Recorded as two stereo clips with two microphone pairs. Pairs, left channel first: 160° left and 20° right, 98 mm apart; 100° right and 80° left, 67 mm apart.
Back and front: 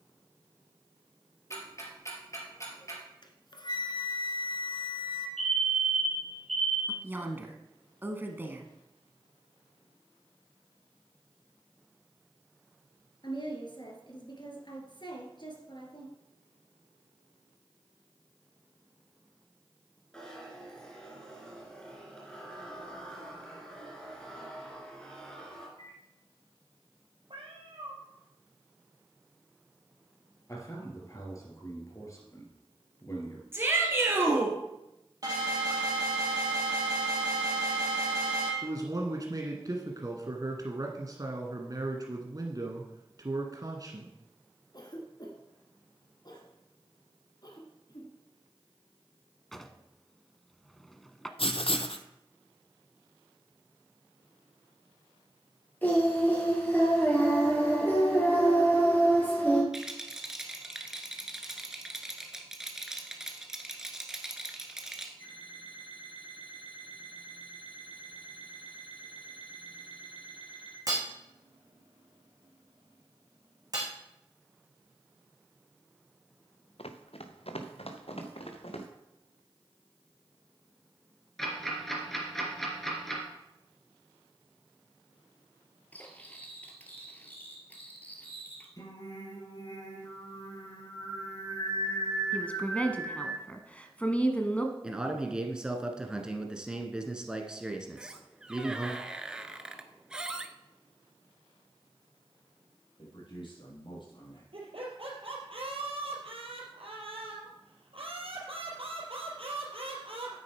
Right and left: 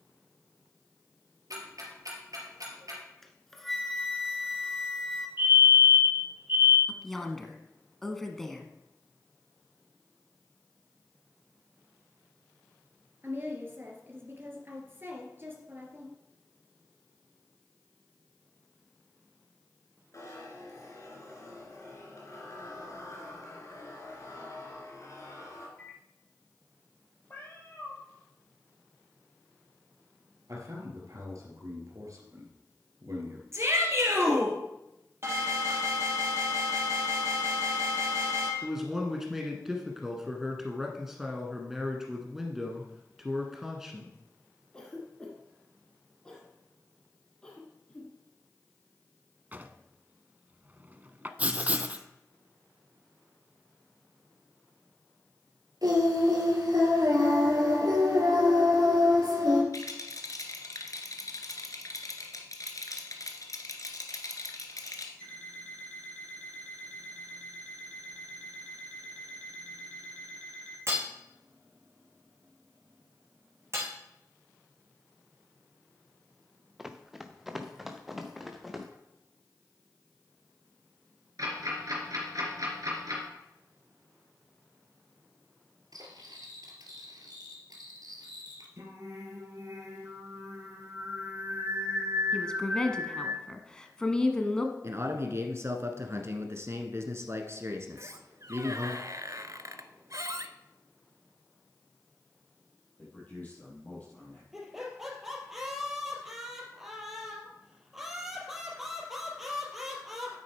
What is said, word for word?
Up yonder, over there. Amelia says it is because I say just what I think. I found the Palace of Green Porcelain when we... Damn you! It was one which made it difficult for her to reconcile her marriage with Window to her conscience. He was prevented, however, from even look. In autumn, he gave himself up to hunting with the same business-like seriousness, leaving home. They produced the most un-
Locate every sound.
1.5 s ticking: 110° left, 3.5 m
3.2 s a flute: 175° left, 1.2 m
5.4 s a fire alarm: 80° left, 2 m
6.9 s a woman speaking: 20° right, 1.1 m
13.2 s a woman speaking: 135° left, 3 m
20.1 s a zipper: 120° right, 2.5 m
25.8 s a microwave: 160° right, 2.5 m
27.3 s a cat meowing: 40° right, 2.5 m
30.5 s a man speaking: 110° left, 3 m
33.5 s a shout: 45° left, 3.5 m
35.2 s an alarm: 30° left, 4 m
38.6 s a man speaking: straight ahead, 1.5 m
44.7 s a cough: 175° right, 2.0 m
49.5 s a drawer: 85° left, 0.6 m
51.4 s writing: 150° left, 0.9 m
55.8 s singing: 95° left, 2.5 m
59.7 s a rattle: 100° right, 1.5 m
65.2 s an alarm clock: 170° right, 3.5 m
70.9 s hammering: 35° left, 2.5 m
76.8 s running footsteps: 165° left, 1.1 m; by 78.9 s 170° left, 2.5 m
81.4 s ticking: 75° left, 3 m
85.9 s cutlery clinking: 90° left, 1.6 m
88.8 s singing: 115° left, 3 m
92.3 s a woman speaking: 155° right, 1.0 m
94.8 s a man speaking: 60° left, 1.4 m
98.0 s a squeak: 65° left, 0.7 m
103.0 s a man speaking: 165° right, 4 m
104.5 s laughter: 5° right, 4 m